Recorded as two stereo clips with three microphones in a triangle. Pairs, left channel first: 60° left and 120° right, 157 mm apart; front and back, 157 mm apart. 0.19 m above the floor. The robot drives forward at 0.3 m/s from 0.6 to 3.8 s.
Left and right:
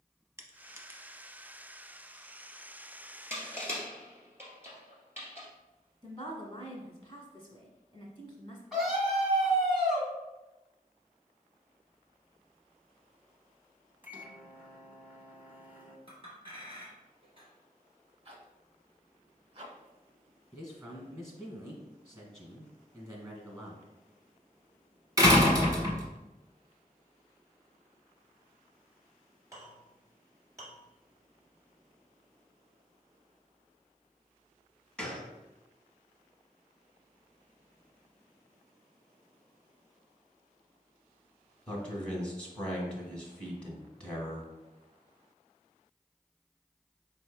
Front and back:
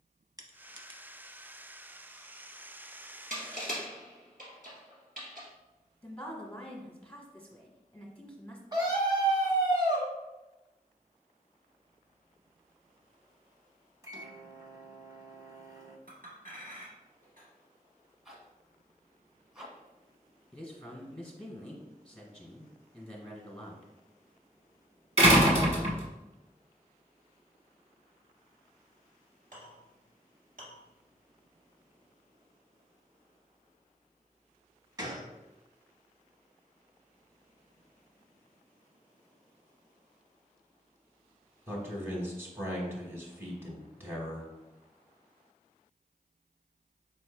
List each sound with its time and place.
0.4 s crushing: 165° right, 0.5 m; by 1.0 s 170° right, 0.6 m
3.3 s crushing: 165° left, 1.9 m
6.0 s a woman speaking: 75° left, 1.1 m
8.7 s a scream: 155° left, 1.2 m
14.0 s a microwave: straight behind, 0.8 m
16.1 s a clink: 170° right, 1.7 m
18.2 s a zipper: 95° right, 1.1 m
20.5 s a man speaking: 65° right, 1.2 m
25.2 s a door slam: 175° right, 1.3 m
29.5 s a clink: 175° left, 2 m
35.0 s a gunshot: 135° left, 0.7 m
41.7 s a man speaking: 130° left, 1.2 m